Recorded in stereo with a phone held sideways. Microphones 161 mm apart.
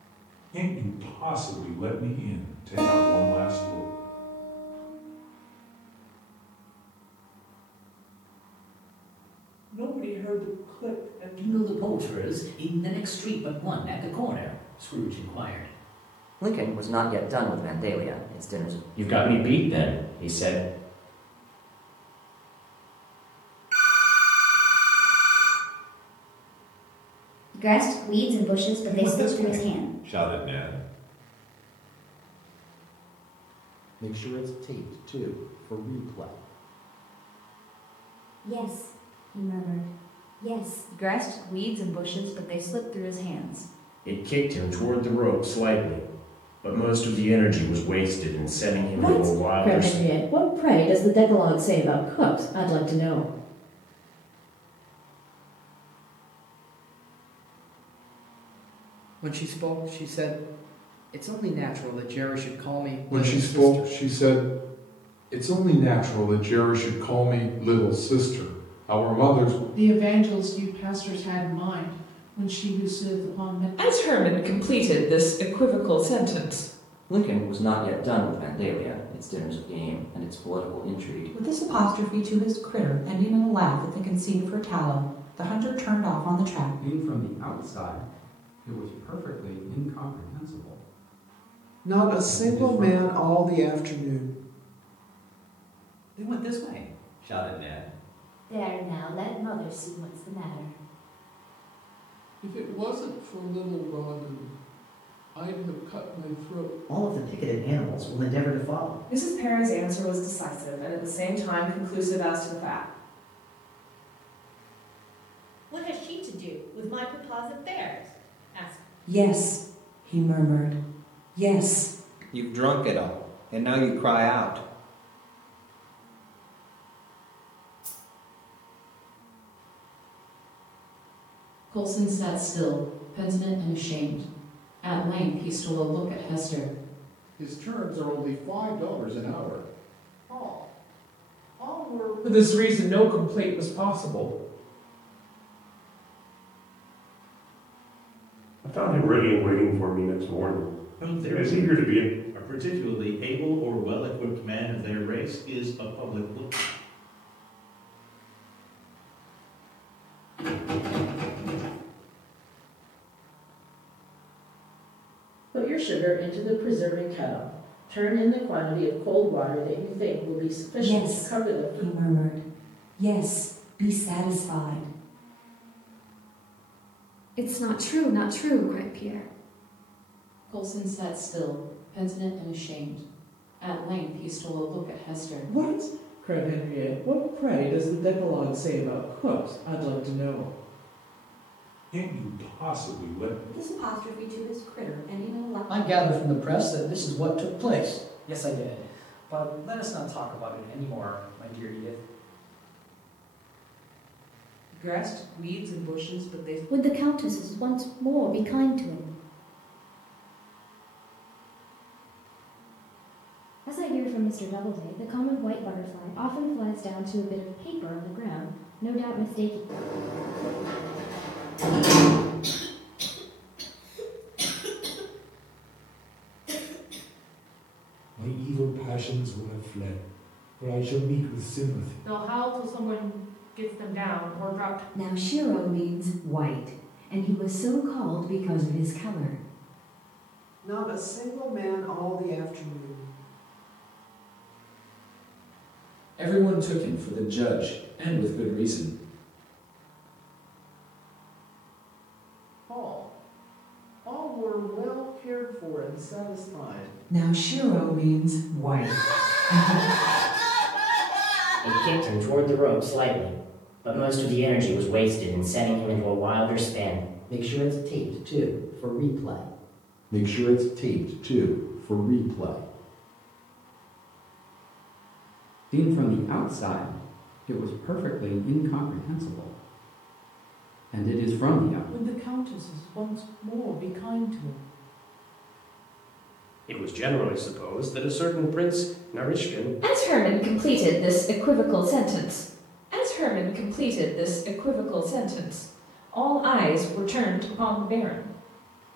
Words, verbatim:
Can't you possibly let me in to have one last look? Nobody heard the click and... Do you know the poulterers in the next street but one at the corner? Scrooge inquired. Lincoln was not yet done with Vandalia. His dinners... You've got me beat then, he said. He grasped weeds and bushes, but they slipped through his hand. Shouted Ned. Make sure it's taped, too, for replay. Yes, he murmured. Yes. He grasped weeds and bushes, but they slipped through his hands. It kicked him toward the rope slightly, but most of the energy was wasted in sending him into a wilder... Henriette, what, pray, does the Decalogue say about cooks? I'd like to know. When she spoke, she said, it's only natural that Jerry should call me... When she spoke, sister. she said, it's only natural that Jerry should call me little sister. Our mothers... The evangelist you pastors had in mind when she who sitteth upon men... As Herman completed this equivocal sentence... Lincoln was not yet done with Vandalia, its dinners of game, and its political intrigue. With this apostrophe to his critter, ending in a laugh at the conceit of her tallow, the hunter turned off on the track. Being from the outside... It was perfectly incomprehensible. Not a single man all the afternoon. They went this way, shouted Ned. There now, let Mother see what's the matter. If it wasn't for little Rawdon, I'd have cut my throat. All of the picketed animals will endeavor to follow. Missus Perrin's answer was decisive, and at the same time conclusive as to the fact. What has she to do with my papa's affairs? Asked. Yes, he murmured. Yes. You've drunk it all, and now you cry out. Coulson sat still, penitent and ashamed. At length, he stole a look at Hester. His terms are only five dollars an hour. All. All were... For this reason, no complaint was possible. I found him ready and waiting for me next morning. As eager to be it. A particularly able or well-equipped man of their race is a public look. Put your sugar into the preserving kettle. Turn in the quantity of cold water that you think will be sufficient yes, to cover the food. He murmured. Yes, be satisfied. It's not true, not true, cried Pierre. Coulson sat still, penitent and ashamed. At length he stole a look at Hester. What? cried Henriette. What, pray, does the Decalogue say about cooks? I'd like to know. Can't you possibly let... This apostrophe to his critter, and you know... I gather from the press that this is what took place. Yes, I did. But let us not talk about it anymore, my dear Edith. Grass, weeds, and bushes, but they... Would the Countesses once more be kind to him? As I hear from Mister Doubleday, the common white butterfly often flies down to a bit of paper on the ground, no doubt mistaken. My evil passions will have fled, for I shall meet with sympathy. They'll howl till someone gets them down or dropped. Now Shiro means white, and he was so called because of his color. Not a single man all the afternoon. Everyone took him for the judge, and with good reason. All. All were well cared for and satisfied. Now Shiro means white. It kicked him toward the rope slightly, but most of the energy was wasted in sending him into a wilder spin. Make sure it's taped, too, for replay. Make sure it's taped, too, for replay. Seen from the outside, it was perfectly incomprehensible. And it is from the outside. Would the Countesses once more be kind to him? It was generally supposed that a certain Prince Narishkin... As Herman completed this equivocal sentence, as Herman completed this equivocal sentence, all eyes were turned upon the Baron.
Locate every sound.
0.5 s a man speaking: 35° right (ahead or behind), 1.6 m
2.8 s a guitar: 35° right (ahead or behind), 1.2 m
9.7 s a woman speaking: 65° right (ahead or behind), 2.0 m
11.4 s a man speaking: 65° right (ahead or behind), 1.5 m
16.4 s a man speaking: 15° right (ahead or behind), 0.6 m
19.0 s a man speaking: 30° left (ahead or behind), 0.9 m
23.7 s a phone ringing: 50° right (ahead or behind), 0.8 m
27.5 s a woman speaking: 55° left (ahead or behind), 0.8 m
28.9 s a man speaking: 55° right (ahead or behind), 0.7 m
34.0 s a man speaking: 25° left (ahead or behind), 0.6 m
38.4 s a woman speaking: 30° right (ahead or behind), 0.9 m
40.9 s a woman speaking: 10° left (ahead or behind), 0.7 m
44.0 s a man speaking: 70° left (ahead or behind), 0.9 m
49.0 s a woman speaking: 65° left (ahead or behind), 0.6 m
59.2 s a man speaking: 75° right (ahead or behind), 0.6 m
63.1 s a man speaking: 70° left (ahead or behind), 0.9 m
69.8 s a woman speaking: 45° right (ahead or behind), 1.7 m
73.8 s a woman speaking: 35° left (ahead or behind), 0.8 m
77.1 s a man speaking: 35° left (ahead or behind), 0.5 m
81.3 s a woman speaking: 25° right (ahead or behind), 0.8 m
86.8 s a man speaking: 20° left (ahead or behind), 2.0 m
91.8 s a woman speaking: 75° right (ahead or behind), 0.6 m
96.2 s a man speaking: 70° right (ahead or behind), 0.9 m
98.5 s a woman speaking: 15° left (ahead or behind), 1.3 m
102.4 s a woman speaking: 30° right (ahead or behind), 0.9 m
106.9 s a man speaking: 40° left (ahead or behind), 0.7 m
109.1 s a woman speaking: 65° left (ahead or behind), 1.1 m
115.7 s a woman speaking: 50° right (ahead or behind), 0.9 m
119.1 s a woman speaking: 60° right (ahead or behind), 0.8 m
122.3 s a man speaking: 45° right (ahead or behind), 0.5 m
127.8 s a dropped coin: 35° right (ahead or behind), 1.6 m
131.7 s a woman speaking: 50° right (ahead or behind), 1.8 m
137.4 s a man speaking: 60° right (ahead or behind), 0.5 m
140.3 s a woman speaking: 60° right (ahead or behind), 1.9 m
142.2 s a woman speaking: 15° right (ahead or behind), 0.9 m
148.6 s a man speaking: 5° left (ahead or behind), 1.6 m
151.0 s a man speaking: 85° right, 1.4 m
156.5 s a camera shutter: 65° right (ahead or behind), 1.3 m
160.4 s a rattle: 10° left (ahead or behind), 1.1 m
165.5 s a woman speaking: 75° right (ahead or behind), 0.8 m
170.8 s a woman speaking: 35° right (ahead or behind), 1.3 m
177.4 s a woman speaking: 65° left (ahead or behind), 0.7 m
180.5 s a woman speaking: 55° right (ahead or behind), 1.9 m
185.5 s a woman speaking: 70° right (ahead or behind), 0.5 m
191.9 s a man speaking: 50° right (ahead or behind), 1.4 m
193.4 s a woman speaking: 75° right (ahead or behind), 1.6 m
195.7 s a man speaking: 5° right (ahead or behind), 1.1 m
198.3 s a man speaking: 15° right (ahead or behind), 1.0 m
204.7 s a woman speaking: 60° right (ahead or behind), 0.9 m
206.7 s a woman speaking: 65° right (ahead or behind), 0.6 m
213.7 s a woman speaking: 50° left (ahead or behind), 0.5 m
219.7 s a sliding door: 25° left (ahead or behind), 1.1 m
222.4 s a cough: 10° left (ahead or behind), 1.5 m
228.2 s a man speaking: 55° right (ahead or behind), 1.6 m
232.1 s a woman speaking: 75° right (ahead or behind), 1.0 m
234.9 s a woman speaking: 10° right (ahead or behind), 0.7 m
240.6 s a woman speaking: 15° left (ahead or behind), 1.4 m
246.2 s a man speaking: 30° right (ahead or behind), 1.3 m
252.7 s a woman speaking: 25° right (ahead or behind), 0.8 m
257.1 s a woman speaking: 20° right (ahead or behind), 1.1 m
258.8 s crying: 40° left (ahead or behind), 0.9 m
261.6 s a man speaking: 75° right (ahead or behind), 2.0 m
267.3 s a man speaking: 5° right (ahead or behind), 1.6 m
270.1 s a man speaking: 20° left (ahead or behind), 0.6 m
275.7 s a man speaking: 50° left (ahead or behind), 0.7 m
281.9 s a woman speaking: 10° right (ahead or behind), 1.0 m
286.7 s a man speaking: 5° left (ahead or behind), 0.7 m
289.8 s a woman speaking: 35° left (ahead or behind), 0.6 m
292.9 s a woman speaking: 55° right (ahead or behind), 2.0 m